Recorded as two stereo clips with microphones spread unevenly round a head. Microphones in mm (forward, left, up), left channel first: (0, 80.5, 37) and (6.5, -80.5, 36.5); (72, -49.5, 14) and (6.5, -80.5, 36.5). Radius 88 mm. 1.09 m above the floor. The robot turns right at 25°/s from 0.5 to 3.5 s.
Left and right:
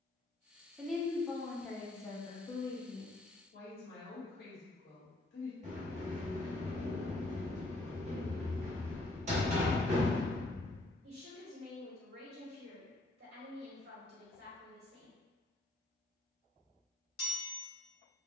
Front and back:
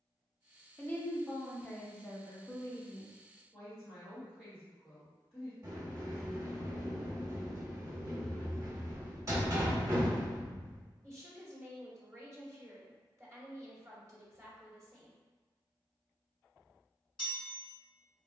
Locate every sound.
0.8 s a woman speaking: straight ahead, 0.7 m; by 3.1 s 60° left, 0.7 m
3.5 s a woman speaking: 100° left, 1.7 m
5.6 s a sliding door: 135° right, 1.2 m
11.0 s a woman speaking: 95° right, 1.1 m
17.2 s a chime: 95° left, 2.0 m